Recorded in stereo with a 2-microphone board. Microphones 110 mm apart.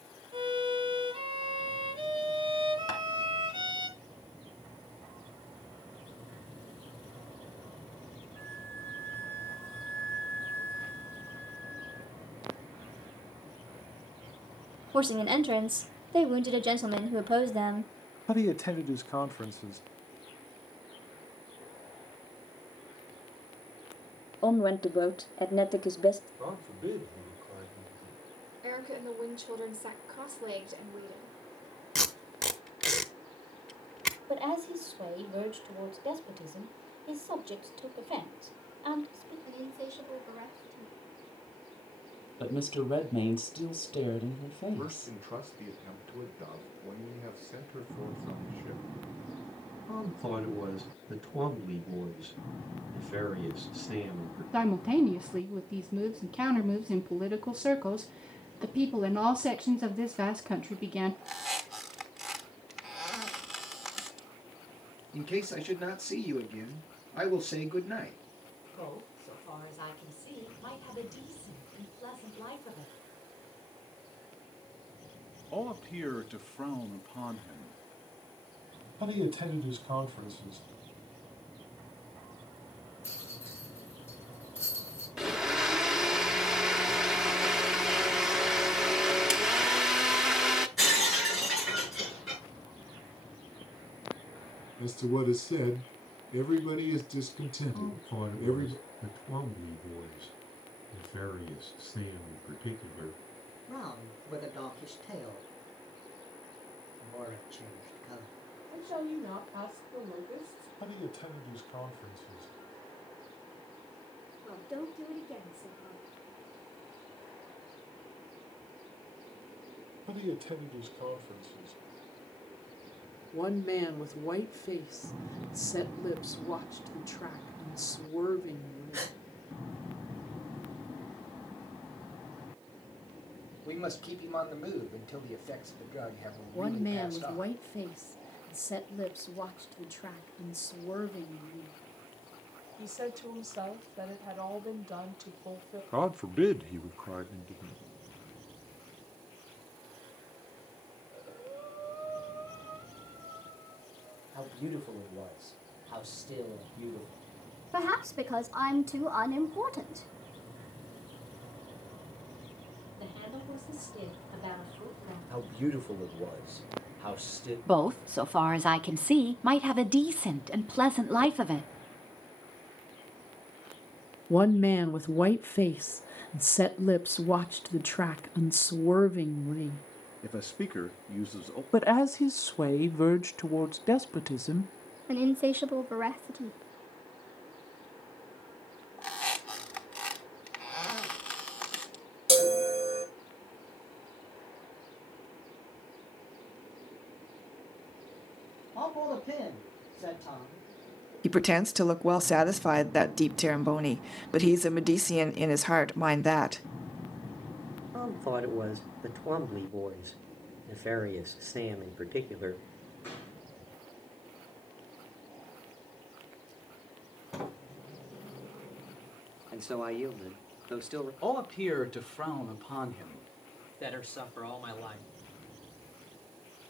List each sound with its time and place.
0.3 s a violin: 50° right (ahead or behind), 2.5 m
2.9 s tapping: 40° left (ahead or behind), 1.7 m
8.3 s a flute: 15° left (ahead or behind), 6.5 m
14.9 s a woman speaking: 50° right (ahead or behind), 1.2 m
18.3 s a man speaking: 25° left (ahead or behind), 0.8 m
24.4 s a woman speaking: 40° left (ahead or behind), 0.8 m
26.4 s a man speaking: 40° right (ahead or behind), 2.5 m
28.6 s a woman speaking: 45° right (ahead or behind), 2 m
31.9 s tape being pulled: 5° left (ahead or behind), 0.8 m
34.3 s a woman speaking: 60° right (ahead or behind), 2.5 m
39.5 s a woman speaking: 30° right (ahead or behind), 4.5 m
42.4 s a woman speaking: 55° left (ahead or behind), 3.5 m
44.8 s a man speaking: 20° right (ahead or behind), 4 m
49.9 s a man speaking: centre (ahead or behind), 7 m
54.5 s a woman speaking: 10° right (ahead or behind), 1.1 m
61.2 s a squeak: centre (ahead or behind), 1.1 m
65.1 s a man speaking: 10° left (ahead or behind), 7.5 m
68.7 s a woman speaking: 35° left (ahead or behind), 5.5 m
75.5 s a man speaking: 5° left (ahead or behind), 1.1 m
79.0 s a man speaking: 60° right (ahead or behind), 3.5 m
83.0 s a rattle: 20° left (ahead or behind), 4.5 m
85.2 s a blender: 5° right (ahead or behind), 0.9 m
90.8 s breaking glass: 5° right (ahead or behind), 5.5 m
94.8 s a man speaking: 50° left (ahead or behind), 4 m
97.7 s a man speaking: 45° left (ahead or behind), 5 m
103.7 s a man speaking: centre (ahead or behind), 4 m
108.7 s a woman speaking: 35° right (ahead or behind), 3 m
110.8 s a man speaking: 45° left (ahead or behind), 3 m
114.5 s a woman speaking: 5° right (ahead or behind), 2 m
120.1 s a man speaking: 55° right (ahead or behind), 1.5 m
123.3 s a woman speaking: 30° left (ahead or behind), 1.2 m
128.9 s a gasp: 25° right (ahead or behind), 4 m
133.7 s a man speaking: 35° left (ahead or behind), 2.5 m
136.5 s a woman speaking: 25° left (ahead or behind), 1.3 m
142.8 s a woman speaking: 35° right (ahead or behind), 2.5 m
145.9 s a man speaking: 5° right (ahead or behind), 0.8 m
151.0 s breathing: 25° right (ahead or behind), 5.5 m
154.3 s a man speaking: 35° right (ahead or behind), 2.5 m
157.7 s a woman speaking: 25° right (ahead or behind), 1.2 m
163.0 s a woman speaking: 45° right (ahead or behind), 5.5 m
165.3 s a man speaking: 20° right (ahead or behind), 2.5 m
167.7 s a woman speaking: 15° right (ahead or behind), 0.8 m
174.3 s a woman speaking: 20° left (ahead or behind), 0.6 m
180.2 s a man speaking: 15° left (ahead or behind), 0.6 m
181.7 s a woman speaking: 25° left (ahead or behind), 0.6 m
185.1 s a woman speaking: 20° right (ahead or behind), 0.6 m
189.0 s a squeak: 10° left (ahead or behind), 0.9 m
192.3 s a chime: 60° right (ahead or behind), 1.5 m
198.8 s a man speaking: 25° left (ahead or behind), 3.5 m
201.2 s a woman speaking: centre (ahead or behind), 0.6 m
207.9 s a man speaking: 25° right (ahead or behind), 1.4 m
213.0 s a gunshot: 20° left (ahead or behind), 6 m
217.3 s a sliding door: 5° right (ahead or behind), 4 m
219.5 s a man speaking: 10° right (ahead or behind), 1.3 m
221.2 s a man speaking: 5° left (ahead or behind), 1.8 m
223.8 s a man speaking: 15° left (ahead or behind), 2.0 m